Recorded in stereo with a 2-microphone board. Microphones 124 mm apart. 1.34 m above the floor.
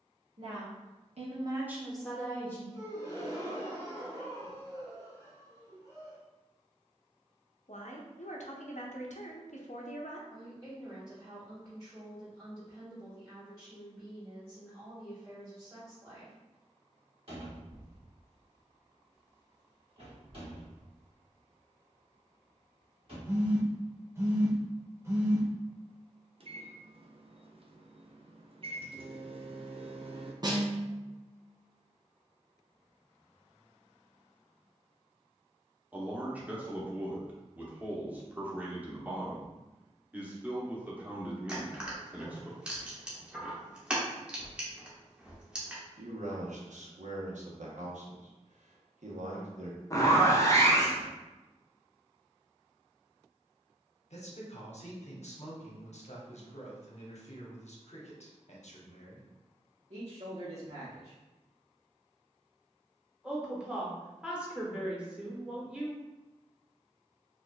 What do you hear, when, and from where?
0.4 s a woman speaking: 65° right (ahead or behind), 1.2 m; by 2.6 s 20° left (ahead or behind), 1.6 m
2.7 s a gasp: 30° left (ahead or behind), 1.4 m
7.7 s a woman speaking: 75° left (ahead or behind), 0.6 m
10.3 s a woman speaking: 10° right (ahead or behind), 1.5 m
17.3 s a cupboard door: 50° right (ahead or behind), 1.8 m
23.3 s a phone buzzing: 20° right (ahead or behind), 0.7 m
26.4 s a microwave: 50° right (ahead or behind), 0.5 m
30.4 s a snare drum: 35° right (ahead or behind), 0.6 m
35.9 s a man speaking: 10° right (ahead or behind), 0.9 m
41.5 s crushing: 5° right (ahead or behind), 0.9 m
46.0 s a man speaking: 80° right, 0.9 m
49.9 s a zipper: 25° left (ahead or behind), 0.6 m
54.1 s a man speaking: 65° left (ahead or behind), 0.9 m
59.9 s a man speaking: 70° right (ahead or behind), 1.0 m
63.2 s a woman speaking: 10° right (ahead or behind), 1.1 m